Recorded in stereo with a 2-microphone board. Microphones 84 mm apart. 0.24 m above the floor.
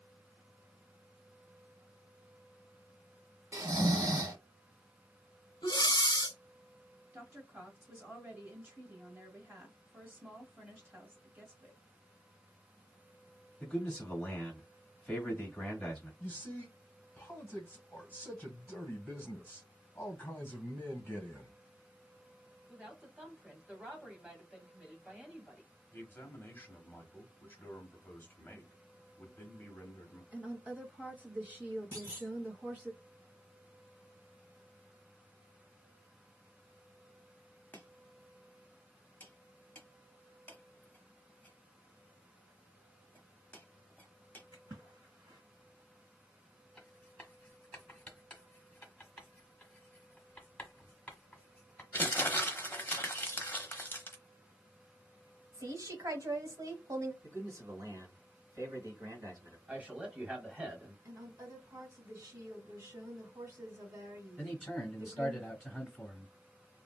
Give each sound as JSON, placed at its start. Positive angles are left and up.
{"t": 3.5, "sound": "snoring", "side_deg": -40, "distance_m": 1.2}
{"t": 5.6, "sound": "breathing", "side_deg": 55, "distance_m": 0.7}
{"t": 7.1, "sound": "a woman speaking", "side_deg": -20, "distance_m": 1.4}
{"t": 13.6, "sound": "a man speaking", "side_deg": 15, "distance_m": 1.5}
{"t": 16.2, "sound": "a man speaking", "side_deg": 25, "distance_m": 1.7}
{"t": 22.7, "sound": "a woman speaking", "side_deg": -15, "distance_m": 1.2}
{"t": 25.9, "sound": "a man speaking", "side_deg": 25, "distance_m": 1.0}
{"t": 30.3, "sound": "a woman speaking", "side_deg": -20, "distance_m": 1.0}
{"t": 31.9, "sound": "a clunk", "side_deg": -30, "distance_m": 2.0}
{"t": 37.7, "sound": "chopping", "side_deg": 20, "distance_m": 0.8}
{"t": 44.5, "sound": "a splash", "side_deg": -50, "distance_m": 2.0}
{"t": 46.8, "sound": "writing", "side_deg": 15, "distance_m": 1.2}
{"t": 51.9, "sound": "crumpling", "side_deg": 25, "distance_m": 0.8}
{"t": 55.5, "sound": "a woman speaking", "side_deg": -40, "distance_m": 1.2}
{"t": 57.2, "sound": "a man speaking", "side_deg": -40, "distance_m": 1.5}
{"t": 59.7, "sound": "a man speaking", "side_deg": -15, "distance_m": 1.4}
{"t": 61.0, "sound": "a woman speaking", "side_deg": -40, "distance_m": 1.8}
{"t": 64.4, "sound": "a man speaking", "side_deg": 15, "distance_m": 1.2}